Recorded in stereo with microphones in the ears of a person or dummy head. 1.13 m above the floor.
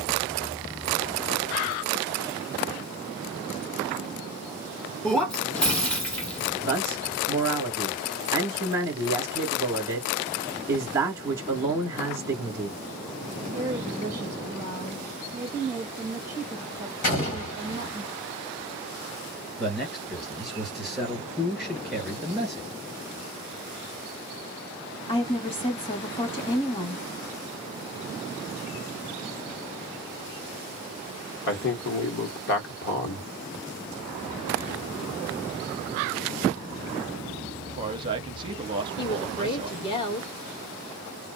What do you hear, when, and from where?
5.0 s breaking glass: 5° left (ahead or behind), 1.5 m
6.6 s a man speaking: 15° right (ahead or behind), 0.8 m
13.6 s a woman speaking: 10° right (ahead or behind), 0.7 m
17.0 s an explosion: 40° left (ahead or behind), 1.2 m
19.6 s a man speaking: centre (ahead or behind), 1.8 m
25.1 s a woman speaking: 25° left (ahead or behind), 0.8 m
31.5 s a man speaking: 55° left (ahead or behind), 0.9 m
37.6 s a man speaking: 25° right (ahead or behind), 0.7 m
39.0 s a woman speaking: 30° left (ahead or behind), 1.3 m